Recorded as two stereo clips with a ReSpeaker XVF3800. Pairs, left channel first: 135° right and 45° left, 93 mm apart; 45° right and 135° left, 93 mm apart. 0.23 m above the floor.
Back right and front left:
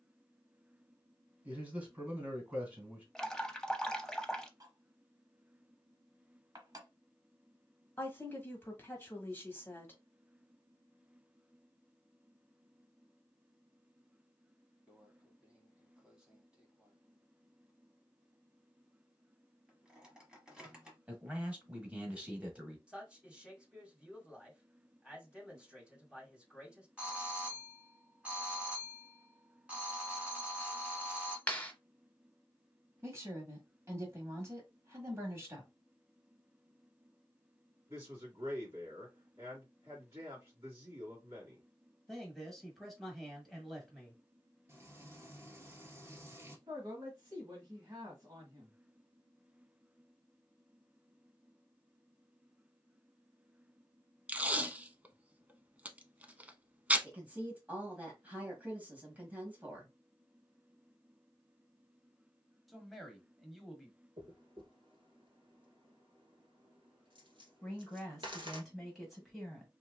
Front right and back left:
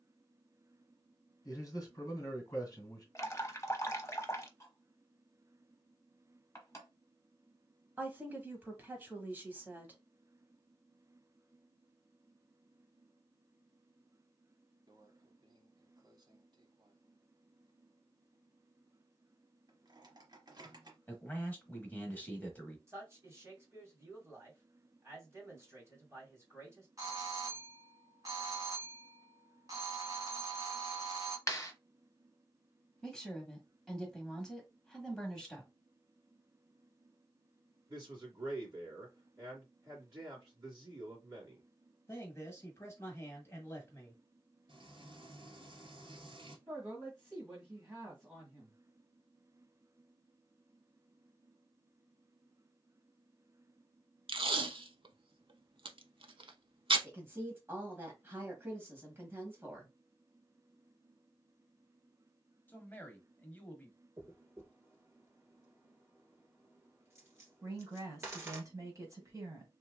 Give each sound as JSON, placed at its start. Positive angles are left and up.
{"t": 1.4, "sound": "a man speaking", "azimuth_deg": -15, "distance_m": 1.9}
{"t": 3.1, "sound": "dripping", "azimuth_deg": -60, "distance_m": 0.6}
{"t": 4.6, "sound": "cutlery clinking", "azimuth_deg": 5, "distance_m": 1.4}
{"t": 8.0, "sound": "a woman speaking", "azimuth_deg": -175, "distance_m": 1.2}
{"t": 14.9, "sound": "a microwave", "azimuth_deg": 125, "distance_m": 1.1}
{"t": 21.1, "sound": "a man speaking", "azimuth_deg": -10, "distance_m": 1.3}
{"t": 22.9, "sound": "a man speaking", "azimuth_deg": 115, "distance_m": 1.8}
{"t": 27.0, "sound": "a doorbell", "azimuth_deg": 115, "distance_m": 1.8}
{"t": 31.5, "sound": "a clap", "azimuth_deg": -70, "distance_m": 1.0}
{"t": 33.0, "sound": "a woman speaking", "azimuth_deg": 30, "distance_m": 1.4}
{"t": 37.9, "sound": "a man speaking", "azimuth_deg": 95, "distance_m": 2.0}
{"t": 42.1, "sound": "a man speaking", "azimuth_deg": -50, "distance_m": 1.4}
{"t": 44.7, "sound": "frying", "azimuth_deg": 110, "distance_m": 1.6}
{"t": 46.7, "sound": "a man speaking", "azimuth_deg": 75, "distance_m": 1.3}
{"t": 54.3, "sound": "tape being pulled", "azimuth_deg": 120, "distance_m": 0.5}
{"t": 57.0, "sound": "a woman speaking", "azimuth_deg": 100, "distance_m": 1.3}
{"t": 62.7, "sound": "a man speaking", "azimuth_deg": -45, "distance_m": 0.9}
{"t": 64.2, "sound": "a dropped coin", "azimuth_deg": 75, "distance_m": 1.6}
{"t": 67.6, "sound": "a woman speaking", "azimuth_deg": 135, "distance_m": 1.8}